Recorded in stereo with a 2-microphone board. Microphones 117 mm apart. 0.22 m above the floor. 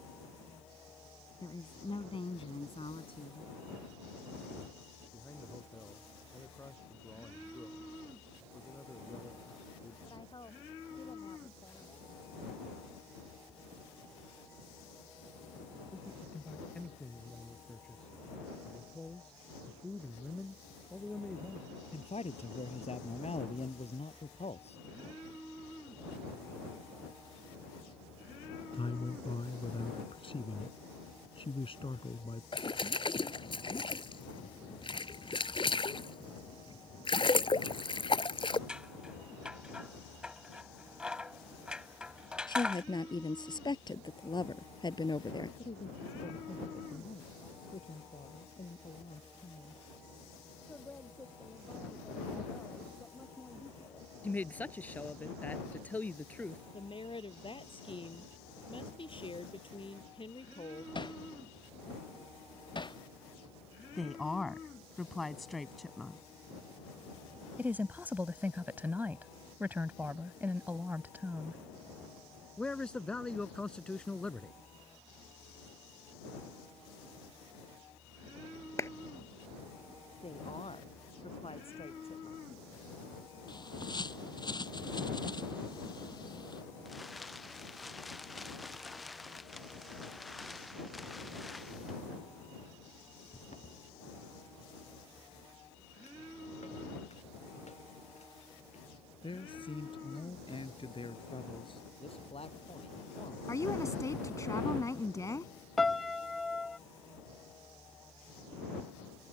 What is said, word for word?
There is no danger in solitude. Behind the hotel, and across the drawing brook, was another relatively big house. You can buy anything in one of the churches. From clothes, to food and women, all the women he wanted. Confided to her his abnormality and was not repulsed. Time went by without perceiving it. She was startled by... She had not even suspected that the lover had been over there. He made such a show of it that, to tell you the truth, the merit of that scheme must be shared between Henry Cole. They are, replied Striped Chipmunk. It is impossible to think of it tonight, returned Barbara in an alarmed tone. Where is the value of constitutional liberty? They are, replied Striped Chipmunk. There seemed no end to their troubles. This black point. Are you in a state to travel night and day?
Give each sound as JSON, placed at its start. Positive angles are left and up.
{"t": 1.4, "sound": "a woman speaking", "side_deg": 35}
{"t": 5.1, "sound": "a man speaking", "side_deg": 20}
{"t": 10.1, "sound": "a woman speaking", "side_deg": 40}
{"t": 15.9, "sound": "a man speaking", "side_deg": 10}
{"t": 21.9, "sound": "a man speaking", "side_deg": 65}
{"t": 28.7, "sound": "a man speaking", "side_deg": 50}
{"t": 32.5, "sound": "a splash", "side_deg": 50}
{"t": 38.7, "sound": "scissors", "side_deg": -10}
{"t": 42.5, "sound": "a woman speaking", "side_deg": 40}
{"t": 45.6, "sound": "a woman speaking", "side_deg": 75}
{"t": 50.7, "sound": "a woman speaking", "side_deg": 15}
{"t": 54.2, "sound": "a woman speaking", "side_deg": 15}
{"t": 56.7, "sound": "a woman speaking", "side_deg": 50}
{"t": 61.0, "sound": "hammering", "side_deg": 40}
{"t": 64.0, "sound": "a woman speaking", "side_deg": 0}
{"t": 67.6, "sound": "a woman speaking", "side_deg": -15}
{"t": 72.6, "sound": "a man speaking", "side_deg": 10}
{"t": 78.8, "sound": "a clap", "side_deg": 25}
{"t": 80.2, "sound": "a woman speaking", "side_deg": 60}
{"t": 83.5, "sound": "a bird", "side_deg": 40}
{"t": 86.8, "sound": "crumpling", "side_deg": 0}
{"t": 93.3, "sound": "footsteps", "side_deg": 90}
{"t": 99.2, "sound": "a man speaking", "side_deg": 50}
{"t": 102.0, "sound": "a man speaking", "side_deg": 60}
{"t": 103.5, "sound": "a woman speaking", "side_deg": 30}
{"t": 105.8, "sound": "a piano", "side_deg": 0}